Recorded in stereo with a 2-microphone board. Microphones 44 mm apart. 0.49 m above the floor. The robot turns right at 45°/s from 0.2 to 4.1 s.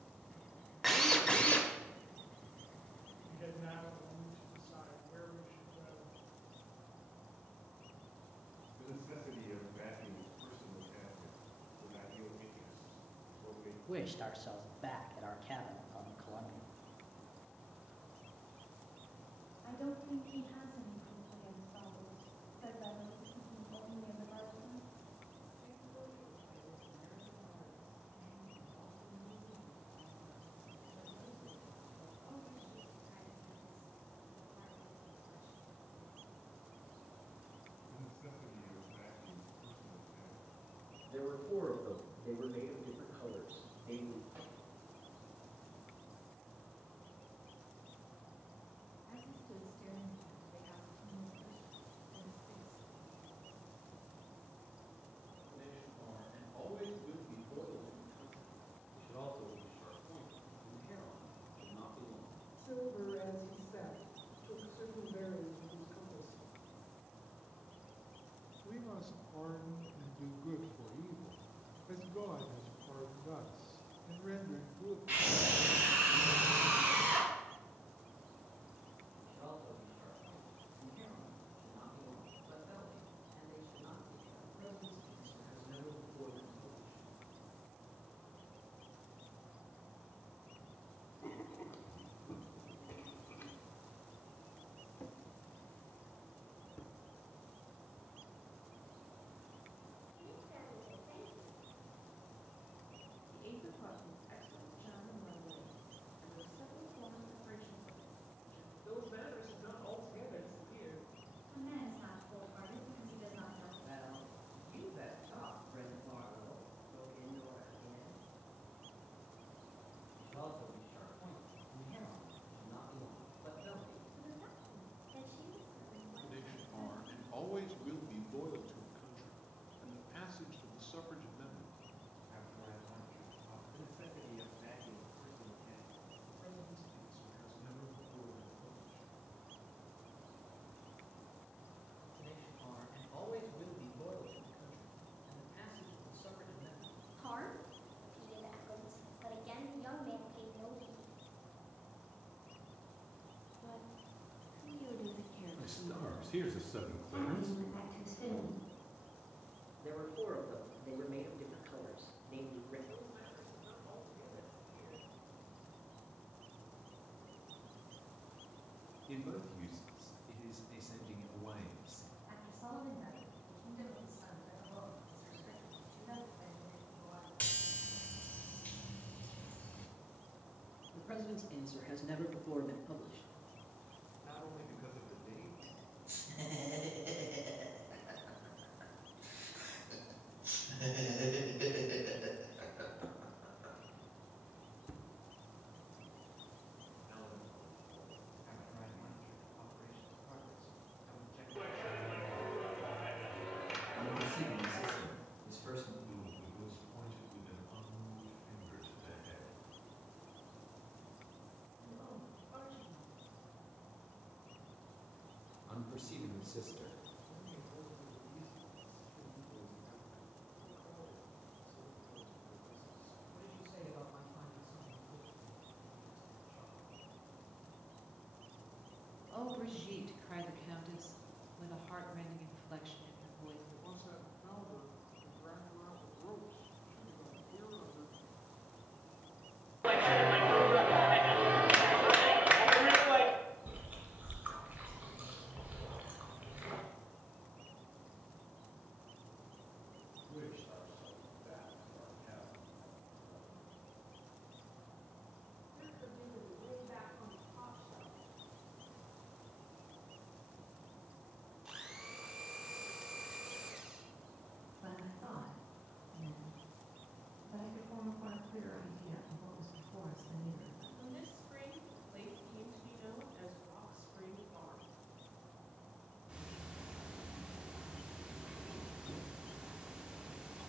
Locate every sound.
0.8 s a drill: straight ahead, 0.8 m; by 1.7 s 35° left, 0.8 m
3.2 s a man speaking: 20° right, 1.8 m; by 6.1 s 15° left, 1.8 m
8.8 s a man speaking: 55° right (ahead or behind), 3.5 m
13.9 s a man speaking: centre (ahead or behind), 0.7 m
19.6 s a woman speaking: 60° left (ahead or behind), 2 m
25.6 s a woman speaking: 60° right (ahead or behind), 1.8 m
32.2 s a woman speaking: 60° right (ahead or behind), 3 m
37.9 s a man speaking: 20° left (ahead or behind), 3.5 m
41.1 s a man speaking: 50° right (ahead or behind), 2.5 m
44.3 s a microwave: 60° right (ahead or behind), 2.5 m
49.1 s a woman speaking: 5° left (ahead or behind), 1.6 m
55.5 s a man speaking: 45° right (ahead or behind), 1.7 m
59.0 s a man speaking: 35° left (ahead or behind), 1.2 m
62.6 s a woman speaking: 60° left (ahead or behind), 1.4 m
68.6 s a man speaking: 5° left (ahead or behind), 0.8 m
75.1 s a scream: 55° right (ahead or behind), 2 m
79.2 s a man speaking: 60° right (ahead or behind), 3.5 m
84.4 s a man speaking: 65° right (ahead or behind), 3.5 m
91.2 s writing: 50° left (ahead or behind), 0.6 m
95.0 s a drawer: 55° left (ahead or behind), 0.6 m
100.2 s a woman speaking: 55° right (ahead or behind), 2.5 m
103.3 s a woman speaking: 45° left (ahead or behind), 1.1 m
108.8 s a woman speaking: 60° left (ahead or behind), 1.3 m
111.5 s a woman speaking: 50° right (ahead or behind), 3 m
113.8 s a woman speaking: 50° right (ahead or behind), 3.5 m
120.2 s a man speaking: 50° left (ahead or behind), 2 m
124.2 s a woman speaking: 50° right (ahead or behind), 1.4 m
126.2 s a man speaking: 15° left (ahead or behind), 0.7 m
132.3 s a man speaking: 75° right (ahead or behind), 3 m
133.7 s a man speaking: 75° right (ahead or behind), 3.5 m
136.2 s a man speaking: 20° left (ahead or behind), 1.5 m
142.2 s a man speaking: 40° left (ahead or behind), 1.4 m
147.2 s a woman speaking: 20° right (ahead or behind), 1.0 m
153.6 s a woman speaking: 35° left (ahead or behind), 0.8 m
155.6 s a man speaking: 10° right (ahead or behind), 0.7 m
157.1 s a woman speaking: 60° left (ahead or behind), 2.5 m
159.8 s a man speaking: 40° right (ahead or behind), 1.1 m
162.9 s a woman speaking: 55° right (ahead or behind), 1.2 m
169.1 s a man speaking: 10° right (ahead or behind), 1.1 m
172.3 s a woman speaking: 70° right (ahead or behind), 3.5 m
177.4 s a chime: 35° left (ahead or behind), 0.7 m
180.9 s a man speaking: 20° left (ahead or behind), 0.8 m
184.2 s a man speaking: 30° left (ahead or behind), 1.3 m
185.6 s laughter: 50° right (ahead or behind), 3.5 m
189.9 s laughter: 55° right (ahead or behind), 3.5 m
193.0 s a drawer: 45° right (ahead or behind), 0.6 m
197.0 s a man speaking: 60° right (ahead or behind), 3.5 m
198.4 s a man speaking: 20° left (ahead or behind), 3 m
201.6 s a clap: 5° right (ahead or behind), 1.3 m
203.9 s a man speaking: 65° right (ahead or behind), 3 m
206.1 s a man speaking: 15° left (ahead or behind), 3 m
211.8 s a woman speaking: 50° right (ahead or behind), 1.8 m
215.7 s a man speaking: 15° right (ahead or behind), 1.3 m
217.3 s a man speaking: 35° left (ahead or behind), 1.3 m
223.3 s a woman speaking: 35° right (ahead or behind), 3 m
229.3 s a woman speaking: 10° right (ahead or behind), 0.9 m
233.7 s a woman speaking: 40° left (ahead or behind), 0.9 m
239.8 s a clap: 35° right (ahead or behind), 0.7 m
243.7 s chewing: 40° right (ahead or behind), 1.6 m
250.3 s a man speaking: 70° right (ahead or behind), 3 m
255.7 s a woman speaking: 80° right, 3.5 m
261.6 s a blender: 15° right (ahead or behind), 0.6 m
264.8 s a woman speaking: 65° right (ahead or behind), 2.5 m
271.0 s a woman speaking: 35° right (ahead or behind), 2 m
276.3 s ticking: 25° right (ahead or behind), 0.8 m